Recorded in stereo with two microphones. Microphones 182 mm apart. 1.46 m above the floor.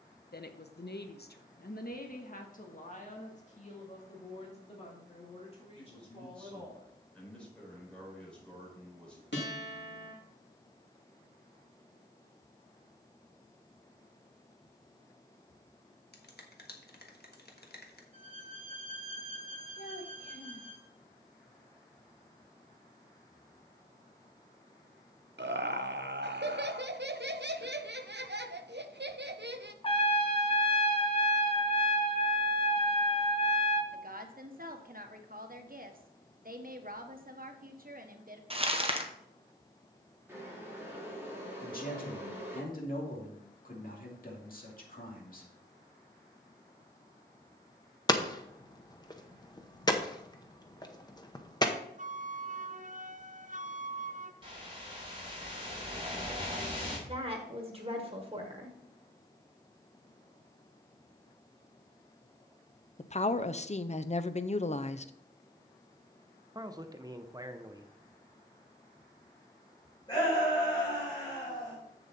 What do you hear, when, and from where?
0.3 s a woman speaking: 60° left (ahead or behind), 0.8 m; by 6.8 s 30° left (ahead or behind), 3.5 m
5.8 s a man speaking: 5° left (ahead or behind), 5 m
9.3 s a guitar: 85° left, 2.5 m
16.1 s a finger snap: 60° left (ahead or behind), 1.3 m
18.1 s a violin: 45° right (ahead or behind), 2 m
19.8 s a child speaking: 60° left (ahead or behind), 1.4 m
25.4 s laughter: 70° right (ahead or behind), 0.8 m
29.8 s a trumpet: 30° left (ahead or behind), 1.0 m
33.9 s a woman speaking: 50° right (ahead or behind), 1.1 m
38.5 s crumpling: 30° right (ahead or behind), 1.1 m
40.3 s boiling: 15° right (ahead or behind), 3 m
41.6 s a man speaking: 50° left (ahead or behind), 2.5 m
48.1 s hammering: 20° left (ahead or behind), 0.9 m
52.0 s a flute: 45° right (ahead or behind), 0.6 m
54.4 s a whoosh: 30° right (ahead or behind), 3 m
57.1 s a woman speaking: 35° right (ahead or behind), 1.3 m
63.0 s a woman speaking: 40° left (ahead or behind), 0.5 m
66.5 s a man speaking: 20° right (ahead or behind), 0.7 m
70.1 s a shout: 25° left (ahead or behind), 5 m